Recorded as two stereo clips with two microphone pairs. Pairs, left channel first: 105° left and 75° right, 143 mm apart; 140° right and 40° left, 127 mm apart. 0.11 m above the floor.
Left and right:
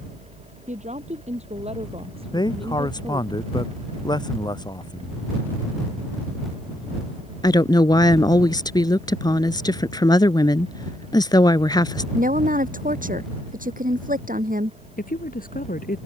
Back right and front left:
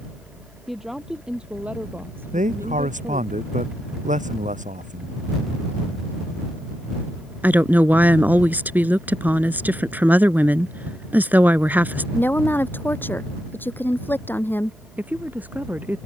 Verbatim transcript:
He dropped it into a letterbox. They corresponded, but less and less often. I don't know why I'm always to be looked upon as different from other women, as though I were half a... No amount of torture that you could inflict on him. If you were discovered, it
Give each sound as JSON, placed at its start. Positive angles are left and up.
{"t": 0.7, "sound": "a woman speaking", "azimuth_deg": -50}
{"t": 2.3, "sound": "a man speaking", "azimuth_deg": 45}
{"t": 7.4, "sound": "a woman speaking", "azimuth_deg": 95}
{"t": 12.1, "sound": "a woman speaking", "azimuth_deg": -65}
{"t": 15.0, "sound": "a woman speaking", "azimuth_deg": 115}